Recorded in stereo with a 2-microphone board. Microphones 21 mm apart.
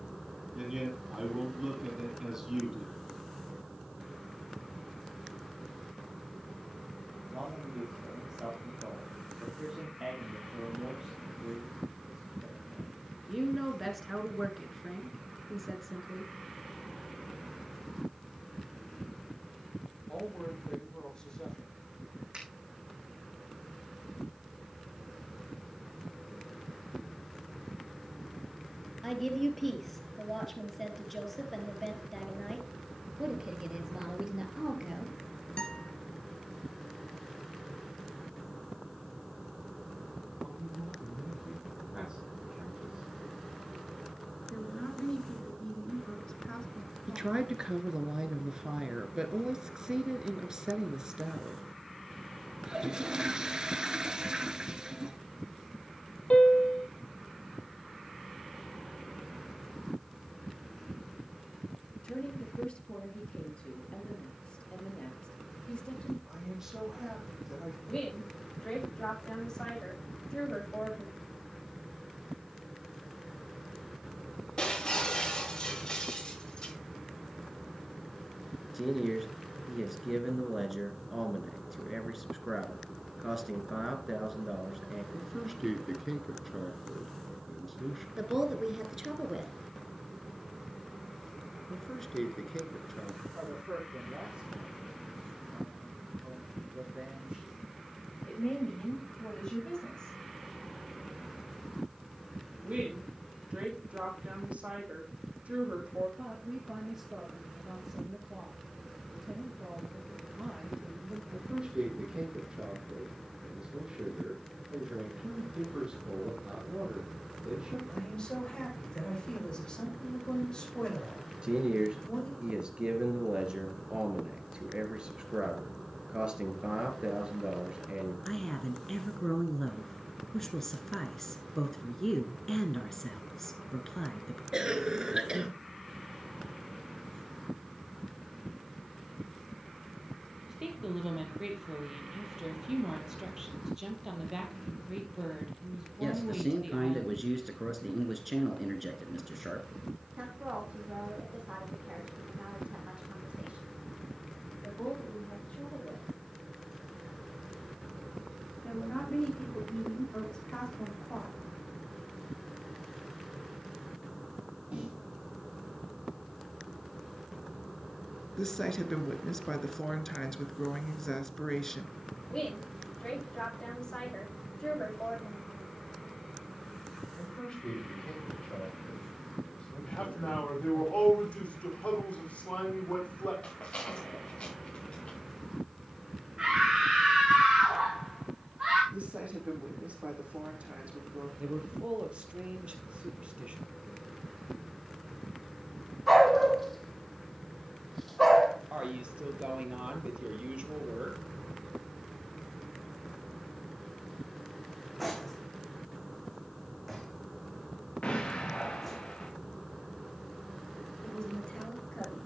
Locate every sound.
0.6 s a man speaking: 30° right (ahead or behind), 4 m
7.3 s a man speaking: 25° right (ahead or behind), 3 m
13.3 s a woman speaking: 5° right (ahead or behind), 1.4 m
20.1 s a man speaking: 35° left (ahead or behind), 4 m
22.3 s a finger snap: 45° right (ahead or behind), 4.5 m
29.0 s a woman speaking: centre (ahead or behind), 3 m
33.2 s a woman speaking: 30° right (ahead or behind), 2.5 m
35.6 s a guitar: 45° left (ahead or behind), 1.9 m
40.4 s a man speaking: 35° right (ahead or behind), 5.5 m
44.5 s a woman speaking: 30° left (ahead or behind), 1.9 m
47.1 s a woman speaking: 30° right (ahead or behind), 1.2 m
52.6 s a toilet flushing: 35° right (ahead or behind), 0.9 m
56.3 s a piano: 60° left (ahead or behind), 1.7 m
62.0 s a woman speaking: 50° left (ahead or behind), 2.5 m
66.3 s a man speaking: 15° right (ahead or behind), 4.5 m
67.9 s a woman speaking: 35° left (ahead or behind), 8 m
74.6 s breaking glass: 40° left (ahead or behind), 8.5 m
78.6 s a man speaking: 5° right (ahead or behind), 1.7 m
85.1 s a man speaking: centre (ahead or behind), 1.3 m
88.2 s a woman speaking: 20° right (ahead or behind), 1.4 m
91.7 s a man speaking: 15° left (ahead or behind), 1.6 m
93.3 s a man speaking: 40° right (ahead or behind), 7 m
98.2 s a woman speaking: 40° left (ahead or behind), 8.5 m
102.6 s a woman speaking: 65° right (ahead or behind), 4.5 m
106.2 s a woman speaking: 25° right (ahead or behind), 3 m
111.3 s a man speaking: 35° right (ahead or behind), 3.5 m
117.9 s a man speaking: 40° left (ahead or behind), 6 m
121.3 s a man speaking: 45° right (ahead or behind), 1.9 m
128.2 s a woman speaking: 10° left (ahead or behind), 1.1 m
134.5 s a cough: 35° right (ahead or behind), 1.4 m
140.5 s a woman speaking: 15° right (ahead or behind), 2.5 m
146.0 s a man speaking: 5° right (ahead or behind), 1.2 m
150.2 s a woman speaking: 60° right (ahead or behind), 4.5 m
154.6 s a woman speaking: 55° left (ahead or behind), 4 m
158.6 s a woman speaking: 30° left (ahead or behind), 6.5 m
164.7 s a snare drum: 65° right (ahead or behind), 5 m
168.4 s a woman speaking: 15° left (ahead or behind), 1.3 m
172.3 s a woman speaking: 35° left (ahead or behind), 8.5 m
177.2 s a man speaking: 35° left (ahead or behind), 8.5 m
179.8 s a man speaking: 75° left (ahead or behind), 6.5 m
183.4 s a rattle: 60° left (ahead or behind), 5.5 m
186.4 s a scream: 35° right (ahead or behind), 6.5 m
188.9 s a woman speaking: 75° right (ahead or behind), 4.5 m
191.4 s a man speaking: 55° right (ahead or behind), 2 m
196.1 s a dog barking: 10° left (ahead or behind), 1.6 m
198.7 s a woman speaking: 55° right (ahead or behind), 2 m
205.0 s cutlery clinking: 10° left (ahead or behind), 3.5 m
208.0 s an explosion: 65° left (ahead or behind), 3 m
211.0 s a woman speaking: 45° left (ahead or behind), 7.5 m